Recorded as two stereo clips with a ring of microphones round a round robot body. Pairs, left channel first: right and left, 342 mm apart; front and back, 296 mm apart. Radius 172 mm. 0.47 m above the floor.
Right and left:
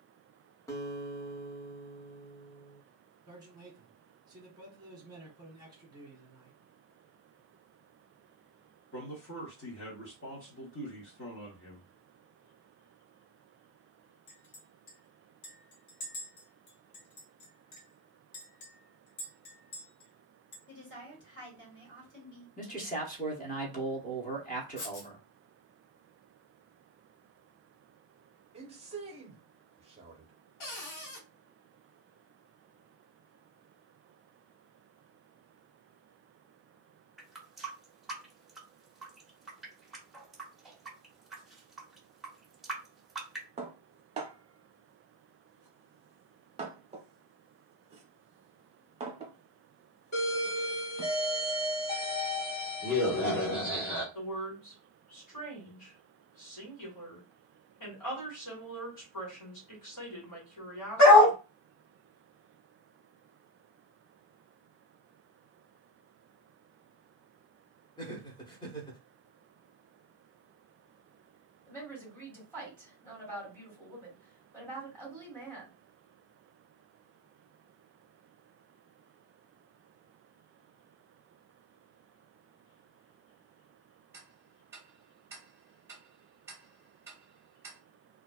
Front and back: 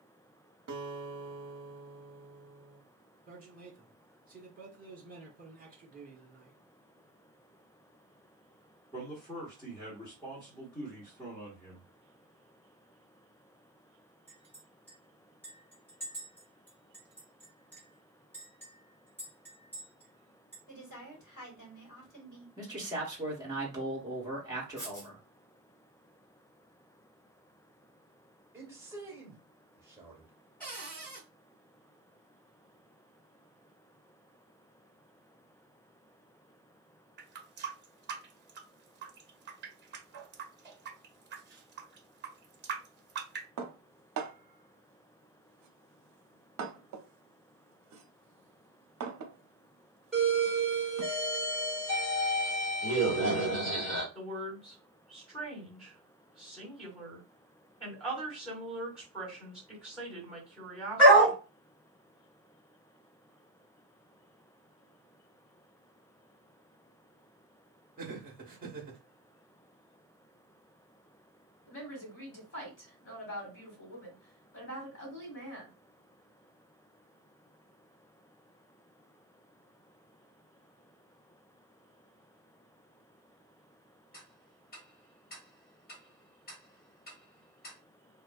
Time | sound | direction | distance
0.7 | a guitar | 165° right | 0.6 m
3.3 | a man speaking | 155° left | 1.0 m
8.9 | a man speaking | 70° right | 1.0 m
14.3 | a clink | 85° right | 0.9 m
20.7 | a woman speaking | 50° right | 1.5 m
22.6 | a man speaking | 120° right | 0.8 m
24.8 | writing | 65° right | 0.7 m
28.5 | a man speaking | 115° left | 1.0 m
30.6 | a cupboard door | 85° right | 0.9 m
37.2 | a running tap | straight behind | 0.6 m
43.6 | dishes clattering | 160° left | 0.6 m
50.1 | a doorbell | 90° right | 1.5 m
54.1 | a woman speaking | 70° right | 1.8 m
61.0 | a dog barking | 75° right | 1.6 m
68.0 | laughter | 155° right | 0.7 m
71.7 | a woman speaking | 10° right | 1.6 m
84.1 | ticking | 15° left | 1.0 m